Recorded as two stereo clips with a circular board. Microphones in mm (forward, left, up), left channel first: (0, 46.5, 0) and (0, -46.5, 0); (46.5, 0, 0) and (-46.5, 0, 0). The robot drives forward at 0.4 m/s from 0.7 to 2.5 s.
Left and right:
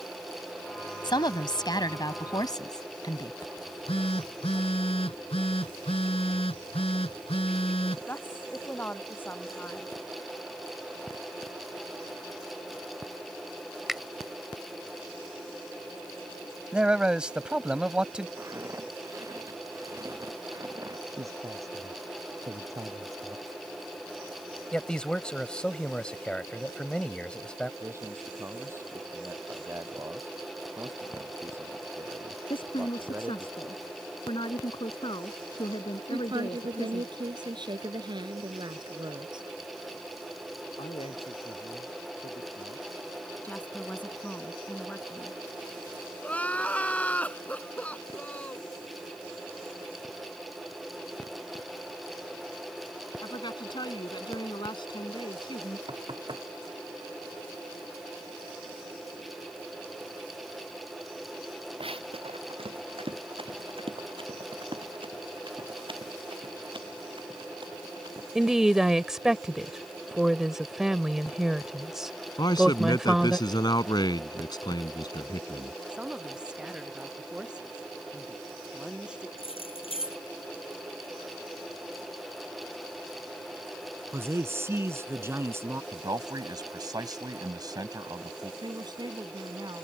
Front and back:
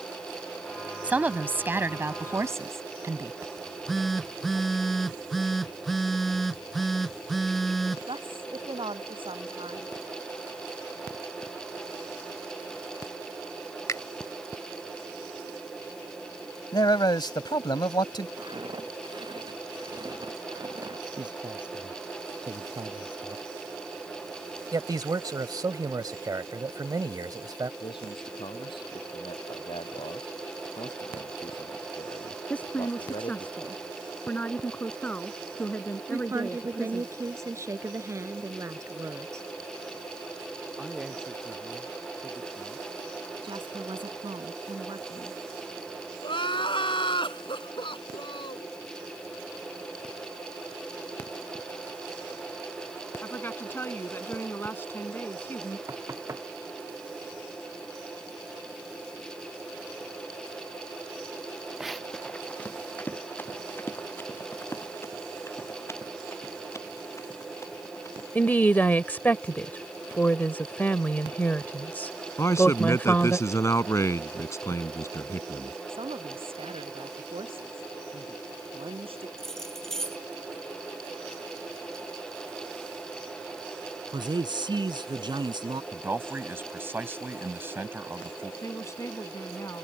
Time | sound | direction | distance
1.0 | a woman speaking | 110° left | ?
3.6 | a phone buzzing | 90° left | ?
8.1 | a woman speaking | 160° left | ?
13.9 | a finger snap | 5° right | ?
16.7 | a man speaking | 10° right | ?
18.4 | footsteps | 145° right | ?
21.1 | a man speaking | 145° right | ?
24.7 | a man speaking | 165° left | ?
27.8 | a man speaking | 25° right | ?
32.5 | a woman speaking | 75° left | ?
36.1 | a woman speaking | 125° right | ?
40.8 | a man speaking | 95° left | ?
43.4 | a woman speaking | 165° left | ?
46.2 | crying | 15° left | ?
53.2 | a woman speaking | 65° left | ?
55.9 | knocking | 125° right | ?
61.8 | running footsteps | 95° right | ?
68.3 | a woman speaking | 15° right | ?
72.4 | a man speaking | 55° left | ?
75.9 | a woman speaking | 170° right | ?
79.4 | keys jangling | 85° left | ?
84.1 | a man speaking | 150° right | ?
85.9 | a man speaking | 120° right | ?
88.6 | a woman speaking | 55° right | ?